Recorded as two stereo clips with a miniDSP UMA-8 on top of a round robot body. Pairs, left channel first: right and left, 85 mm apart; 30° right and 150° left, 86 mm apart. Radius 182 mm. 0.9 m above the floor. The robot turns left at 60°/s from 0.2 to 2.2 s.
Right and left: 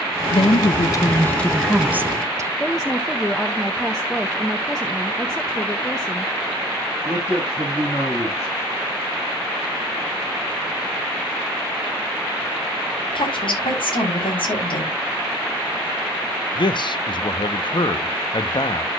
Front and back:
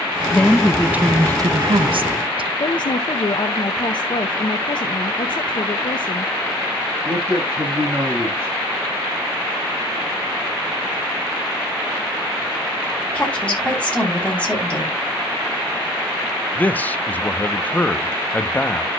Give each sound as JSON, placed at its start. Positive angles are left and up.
{"t": 0.3, "sound": "a woman speaking", "azimuth_deg": -100, "distance_m": 0.8}
{"t": 2.6, "sound": "a woman speaking", "azimuth_deg": -5, "distance_m": 0.8}
{"t": 7.0, "sound": "a man speaking", "azimuth_deg": -145, "distance_m": 5.5}
{"t": 13.2, "sound": "a woman speaking", "azimuth_deg": -105, "distance_m": 3.5}
{"t": 16.6, "sound": "a man speaking", "azimuth_deg": -100, "distance_m": 0.8}